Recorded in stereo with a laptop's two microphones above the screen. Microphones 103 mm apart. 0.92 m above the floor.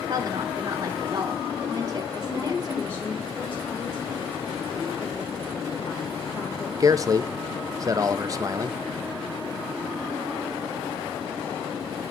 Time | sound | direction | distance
0.1 | a woman speaking | 40° right (ahead or behind) | 2 m
2.2 | a woman speaking | 30° left (ahead or behind) | 3.5 m
6.8 | a man speaking | 35° right (ahead or behind) | 0.5 m